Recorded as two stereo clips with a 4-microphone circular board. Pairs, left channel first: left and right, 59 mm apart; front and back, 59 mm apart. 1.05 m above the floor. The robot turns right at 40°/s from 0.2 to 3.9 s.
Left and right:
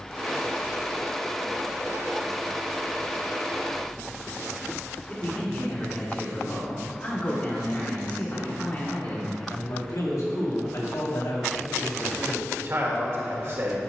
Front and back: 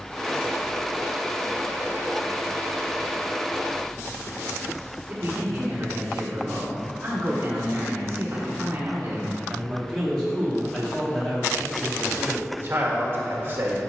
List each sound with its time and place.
5.1 s a man speaking: 120° left, 1.4 m
9.5 s a man speaking: 80° left, 2.5 m
12.6 s a man speaking: 130° right, 1.6 m